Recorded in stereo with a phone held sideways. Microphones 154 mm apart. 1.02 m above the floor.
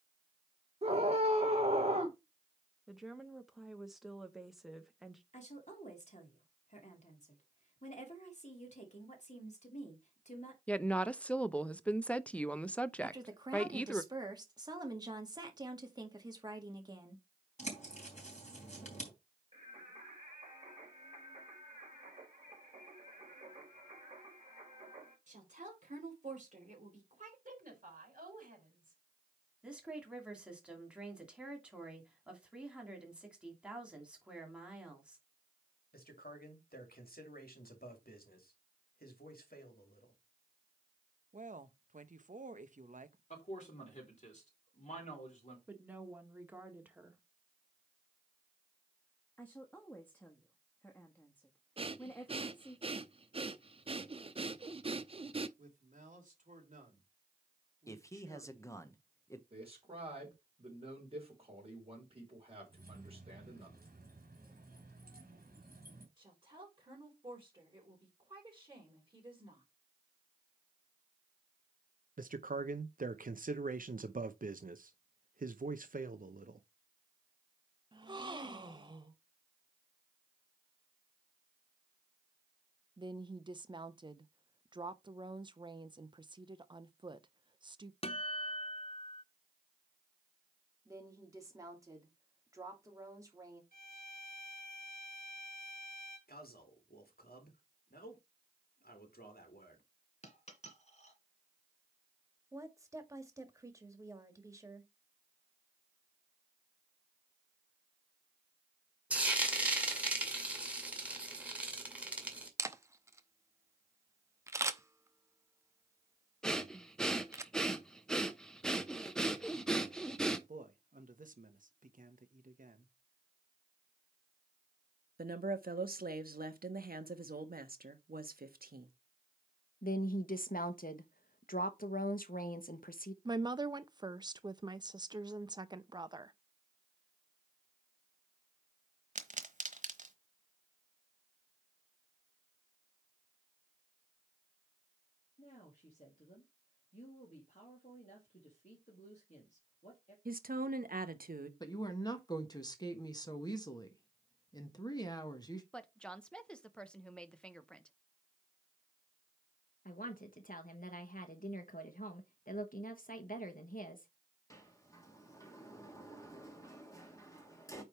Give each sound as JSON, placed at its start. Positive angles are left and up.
{"t": 0.8, "sound": "a scream", "side_deg": -40, "distance_m": 2.5}
{"t": 2.9, "sound": "a woman speaking", "side_deg": 0, "distance_m": 0.8}
{"t": 5.3, "sound": "a woman speaking", "side_deg": 45, "distance_m": 2.5}
{"t": 10.7, "sound": "a woman speaking", "side_deg": 10, "distance_m": 0.5}
{"t": 13.0, "sound": "a woman speaking", "side_deg": -25, "distance_m": 1.8}
{"t": 17.6, "sound": "a bird", "side_deg": 45, "distance_m": 3.5}
{"t": 19.5, "sound": "singing", "side_deg": -40, "distance_m": 4.0}
{"t": 25.3, "sound": "a woman speaking", "side_deg": -50, "distance_m": 3.5}
{"t": 27.4, "sound": "a woman speaking", "side_deg": -55, "distance_m": 4.5}
{"t": 29.6, "sound": "a woman speaking", "side_deg": -5, "distance_m": 2.5}
{"t": 35.9, "sound": "a man speaking", "side_deg": 70, "distance_m": 2.5}
{"t": 41.3, "sound": "a woman speaking", "side_deg": -55, "distance_m": 0.9}
{"t": 43.3, "sound": "a man speaking", "side_deg": 50, "distance_m": 3.5}
{"t": 45.7, "sound": "a woman speaking", "side_deg": -10, "distance_m": 1.6}
{"t": 49.4, "sound": "a woman speaking", "side_deg": 10, "distance_m": 1.3}
{"t": 51.8, "sound": "breathing", "side_deg": -35, "distance_m": 0.6}
{"t": 55.6, "sound": "a man speaking", "side_deg": -55, "distance_m": 3.0}
{"t": 57.9, "sound": "a man speaking", "side_deg": 20, "distance_m": 1.0}
{"t": 59.5, "sound": "a man speaking", "side_deg": -35, "distance_m": 4.0}
{"t": 62.7, "sound": "keys jangling", "side_deg": -70, "distance_m": 3.0}
{"t": 66.2, "sound": "a woman speaking", "side_deg": -30, "distance_m": 4.0}
{"t": 72.2, "sound": "a man speaking", "side_deg": -60, "distance_m": 0.6}
{"t": 77.9, "sound": "a gasp", "side_deg": -30, "distance_m": 0.9}
{"t": 83.0, "sound": "a woman speaking", "side_deg": -30, "distance_m": 0.6}
{"t": 88.0, "sound": "a guitar", "side_deg": 35, "distance_m": 0.7}
{"t": 90.8, "sound": "a woman speaking", "side_deg": -20, "distance_m": 2.5}
{"t": 93.7, "sound": "a violin", "side_deg": 65, "distance_m": 3.0}
{"t": 96.3, "sound": "a man speaking", "side_deg": 70, "distance_m": 2.0}
{"t": 100.2, "sound": "a dropped coin", "side_deg": 45, "distance_m": 2.0}
{"t": 102.5, "sound": "a woman speaking", "side_deg": -20, "distance_m": 1.6}
{"t": 109.1, "sound": "frying", "side_deg": -10, "distance_m": 2.0}
{"t": 112.6, "sound": "a camera shutter", "side_deg": -20, "distance_m": 0.7}
{"t": 116.4, "sound": "breathing", "side_deg": 5, "distance_m": 1.0}
{"t": 120.5, "sound": "a man speaking", "side_deg": -60, "distance_m": 1.3}
{"t": 125.2, "sound": "a woman speaking", "side_deg": -70, "distance_m": 1.2}
{"t": 129.8, "sound": "a woman speaking", "side_deg": 65, "distance_m": 1.0}
{"t": 133.2, "sound": "a woman speaking", "side_deg": -25, "distance_m": 0.7}
{"t": 139.2, "sound": "a pop", "side_deg": -50, "distance_m": 1.2}
{"t": 145.4, "sound": "a woman speaking", "side_deg": 50, "distance_m": 2.0}
{"t": 150.2, "sound": "a woman speaking", "side_deg": -65, "distance_m": 1.1}
{"t": 151.6, "sound": "a woman speaking", "side_deg": 25, "distance_m": 1.3}
{"t": 155.7, "sound": "a woman speaking", "side_deg": 5, "distance_m": 0.8}
{"t": 159.8, "sound": "a woman speaking", "side_deg": 60, "distance_m": 1.1}
{"t": 164.5, "sound": "a sliding door", "side_deg": 20, "distance_m": 1.6}